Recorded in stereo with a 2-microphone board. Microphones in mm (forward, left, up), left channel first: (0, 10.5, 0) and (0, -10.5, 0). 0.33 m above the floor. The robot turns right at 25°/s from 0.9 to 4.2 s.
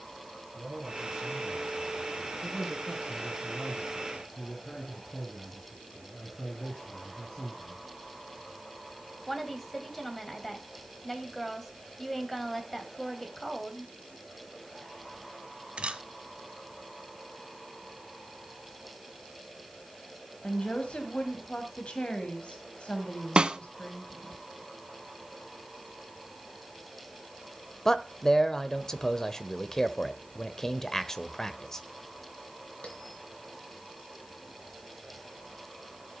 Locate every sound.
0.6 s a man speaking: 45° right, 7.5 m; by 2.4 s 5° right, 7.5 m
2.4 s a man speaking: 15° right, 3 m; by 7.8 s 30° left, 3 m
9.3 s a woman speaking: 5° left (ahead or behind), 1.9 m
15.8 s a camera shutter: 60° right (ahead or behind), 1.4 m
20.4 s a woman speaking: 55° left (ahead or behind), 2 m
23.4 s a snare drum: 50° right (ahead or behind), 0.8 m
27.9 s a man speaking: 20° left (ahead or behind), 1.0 m
32.8 s a bell: 55° left (ahead or behind), 3.5 m